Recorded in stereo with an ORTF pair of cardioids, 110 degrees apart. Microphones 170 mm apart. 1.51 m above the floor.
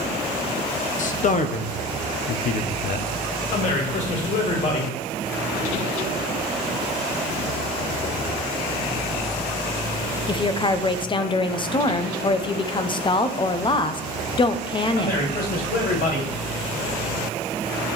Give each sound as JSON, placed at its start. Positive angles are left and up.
{"t": 1.0, "sound": "a man speaking", "azimuth_deg": 50, "distance_m": 0.6}
{"t": 3.5, "sound": "a man speaking", "azimuth_deg": 45, "distance_m": 2.0}
{"t": 10.3, "sound": "a woman speaking", "azimuth_deg": 30, "distance_m": 0.6}
{"t": 14.9, "sound": "a man speaking", "azimuth_deg": 65, "distance_m": 3.0}